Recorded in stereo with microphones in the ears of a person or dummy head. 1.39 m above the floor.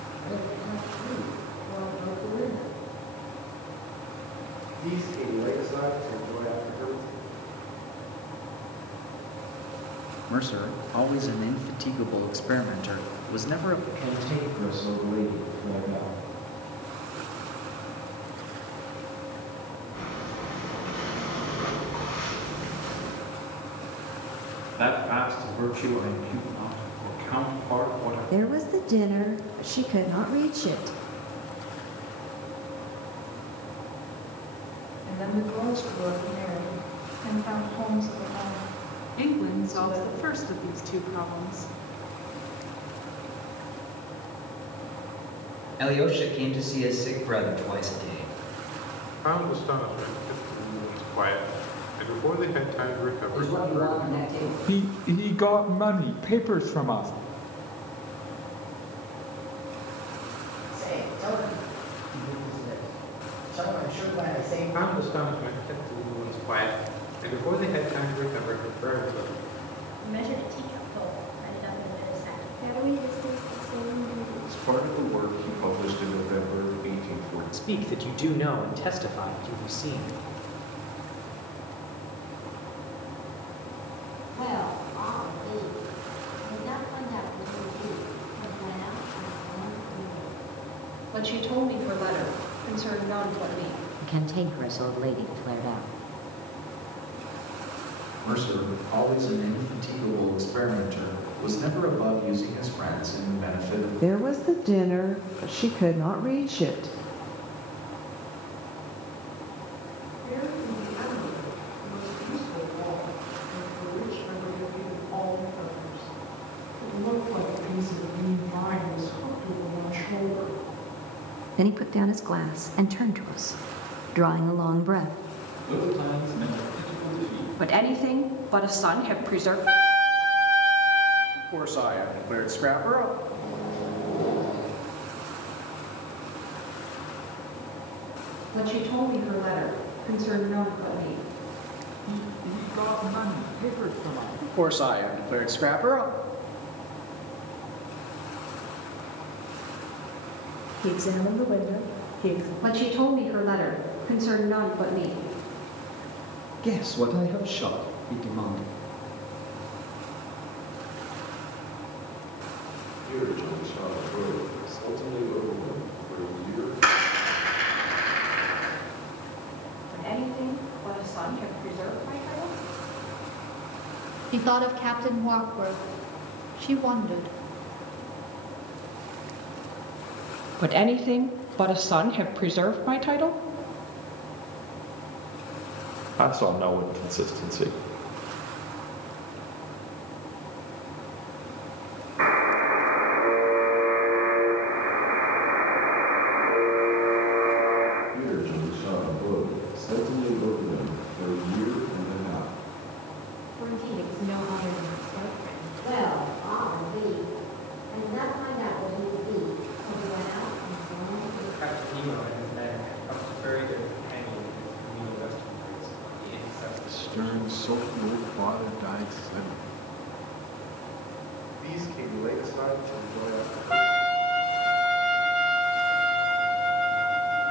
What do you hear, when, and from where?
0.2 s a man speaking: 25° left (ahead or behind), 5.5 m
4.8 s a man speaking: 40° right (ahead or behind), 3.5 m
10.3 s a man speaking: 70° left (ahead or behind), 1.0 m
13.9 s a woman speaking: 55° right (ahead or behind), 5 m
19.9 s breathing: 5° left (ahead or behind), 6.5 m
24.8 s a man speaking: 40° right (ahead or behind), 3.5 m
28.3 s a woman speaking: 75° right (ahead or behind), 0.6 m
35.0 s a woman speaking: 5° left (ahead or behind), 3 m
39.2 s a woman speaking: 80° left, 1.6 m
45.8 s a man speaking: 5° right (ahead or behind), 4.5 m
49.2 s a man speaking: 75° left (ahead or behind), 1.9 m
53.3 s a man speaking: 20° left (ahead or behind), 3 m
54.7 s a man speaking: 20° left (ahead or behind), 0.8 m
60.7 s a man speaking: 15° right (ahead or behind), 3 m
64.7 s a man speaking: 15° left (ahead or behind), 4 m
70.0 s a woman speaking: 50° right (ahead or behind), 5.5 m
72.6 s a woman speaking: 35° right (ahead or behind), 1.6 m
74.5 s a man speaking: 80° right, 4 m
77.5 s a man speaking: 25° left (ahead or behind), 1.7 m
84.3 s a woman speaking: 25° left (ahead or behind), 5.5 m
91.1 s a woman speaking: 25° right (ahead or behind), 3.5 m
94.0 s a woman speaking: 65° right (ahead or behind), 0.8 m
98.2 s a man speaking: 75° right (ahead or behind), 5 m
104.0 s a woman speaking: 5° right (ahead or behind), 0.6 m
110.2 s a woman speaking: 20° left (ahead or behind), 5.5 m
116.8 s a woman speaking: 70° right (ahead or behind), 5.5 m
121.6 s a woman speaking: 70° right (ahead or behind), 0.7 m
125.7 s a man speaking: 60° right (ahead or behind), 5 m
127.6 s a woman speaking: 75° right (ahead or behind), 1.2 m
129.7 s a trumpet: 15° right (ahead or behind), 2.5 m
131.3 s a man speaking: 45° right (ahead or behind), 1.3 m
133.3 s a microwave: 30° left (ahead or behind), 4 m
138.5 s a woman speaking: 80° right, 4.5 m
142.1 s a man speaking: 80° right, 1.1 m
144.4 s a man speaking: 25° right (ahead or behind), 1.2 m
150.8 s a woman speaking: 50° left (ahead or behind), 1.7 m
152.6 s a woman speaking: 85° right, 1.5 m
156.6 s a man speaking: centre (ahead or behind), 1.5 m
163.1 s a man speaking: 25° left (ahead or behind), 3.5 m
166.8 s a rattle: 50° right (ahead or behind), 4.5 m
169.9 s a woman speaking: 5° left (ahead or behind), 3.5 m
174.3 s a woman speaking: 40° right (ahead or behind), 1.3 m
180.6 s a woman speaking: 30° right (ahead or behind), 0.7 m
186.2 s a man speaking: 40° right (ahead or behind), 0.9 m
192.2 s a buzzer: 80° right, 3.5 m
198.1 s a man speaking: 30° right (ahead or behind), 6 m
203.6 s a woman speaking: 10° right (ahead or behind), 4 m
205.8 s a woman speaking: 15° left (ahead or behind), 6.5 m
211.6 s a man speaking: 15° left (ahead or behind), 6 m
216.8 s a man speaking: 80° right, 1.2 m
221.6 s a man speaking: 60° right (ahead or behind), 2.5 m
223.7 s a trumpet: 5° right (ahead or behind), 1.4 m